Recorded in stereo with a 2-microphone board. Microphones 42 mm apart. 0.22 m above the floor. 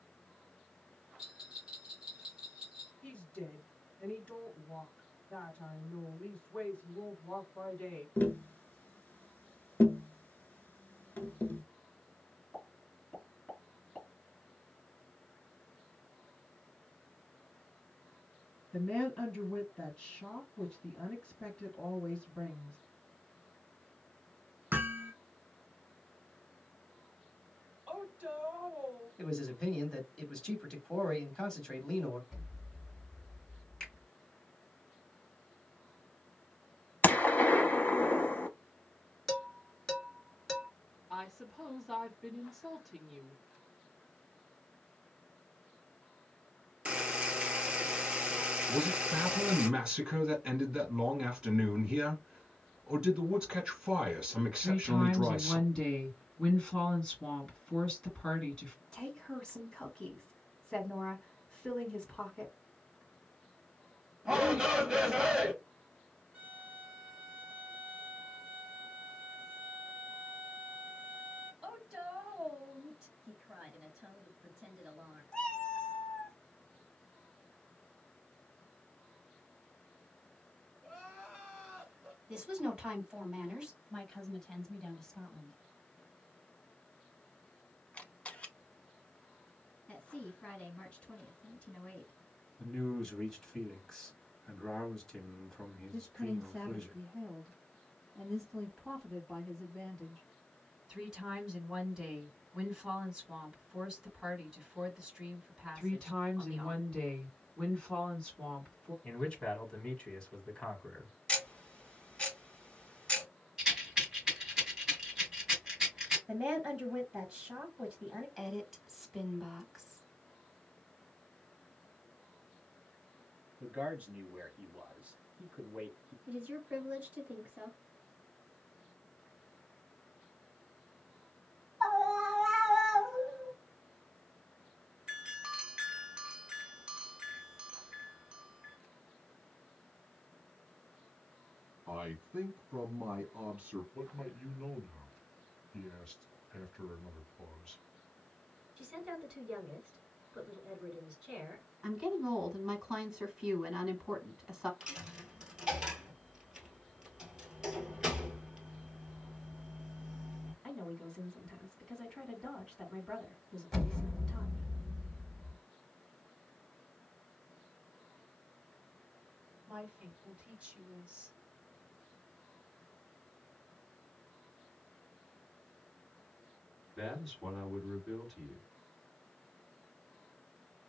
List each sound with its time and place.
1.2 s a bell: 20° right (ahead or behind), 2.5 m
3.0 s a woman speaking: 35° left (ahead or behind), 1.5 m
8.2 s tapping: 50° left (ahead or behind), 0.7 m
12.5 s a pop: 30° left (ahead or behind), 1.5 m
18.7 s a woman speaking: 20° left (ahead or behind), 2.0 m
24.7 s hammering: 50° right (ahead or behind), 1.2 m
27.9 s a woman speaking: 25° right (ahead or behind), 1.4 m
29.2 s a man speaking: 20° left (ahead or behind), 1.0 m
32.3 s an explosion: 5° right (ahead or behind), 2 m
33.8 s a finger snap: 5° left (ahead or behind), 1.8 m
37.0 s a gunshot: 50° left (ahead or behind), 0.5 m
39.3 s dishes clattering: centre (ahead or behind), 1.7 m
41.1 s a woman speaking: centre (ahead or behind), 1.4 m
46.9 s a buzzer: 30° right (ahead or behind), 0.9 m
48.7 s a man speaking: 20° right (ahead or behind), 2 m
54.6 s a woman speaking: 15° left (ahead or behind), 2.5 m
58.9 s a woman speaking: 20° left (ahead or behind), 1.3 m
64.2 s a shout: 20° right (ahead or behind), 1.0 m
66.3 s a violin: 30° right (ahead or behind), 1.1 m
71.6 s a woman speaking: 10° right (ahead or behind), 1.1 m
75.3 s a cat meowing: 20° left (ahead or behind), 1.6 m
80.8 s crying: centre (ahead or behind), 2 m
82.3 s a woman speaking: 20° right (ahead or behind), 1.4 m
83.9 s a woman speaking: 15° left (ahead or behind), 1.0 m
87.9 s a camera shutter: 30° left (ahead or behind), 0.7 m
89.9 s a woman speaking: 25° left (ahead or behind), 1.9 m
92.6 s a man speaking: 10° left (ahead or behind), 1.1 m
95.9 s a woman speaking: 5° left (ahead or behind), 1.2 m
100.9 s a woman speaking: 15° right (ahead or behind), 1.8 m
105.8 s a woman speaking: 10° left (ahead or behind), 2.0 m
109.0 s a man speaking: 25° left (ahead or behind), 1.3 m
111.3 s ticking: 20° left (ahead or behind), 1.5 m
113.6 s a rattle: 10° right (ahead or behind), 2.0 m
116.3 s a woman speaking: 20° right (ahead or behind), 1.1 m
118.4 s a woman speaking: centre (ahead or behind), 1.0 m
123.6 s a man speaking: 35° right (ahead or behind), 1.3 m
126.3 s a woman speaking: 30° right (ahead or behind), 1.2 m
131.8 s a scream: 5° right (ahead or behind), 1.1 m
135.1 s a doorbell: 20° right (ahead or behind), 1.7 m
141.9 s a man speaking: 35° right (ahead or behind), 1.4 m
143.9 s a man speaking: 15° left (ahead or behind), 1.0 m
148.8 s a woman speaking: 10° right (ahead or behind), 2 m
151.8 s a woman speaking: 15° right (ahead or behind), 1.4 m
154.8 s a dropped coin: 20° right (ahead or behind), 1.1 m
160.6 s a woman speaking: 10° left (ahead or behind), 2 m
163.7 s an explosion: 15° left (ahead or behind), 1.0 m
169.7 s a woman speaking: 30° right (ahead or behind), 1.2 m
177.0 s a man speaking: centre (ahead or behind), 1.8 m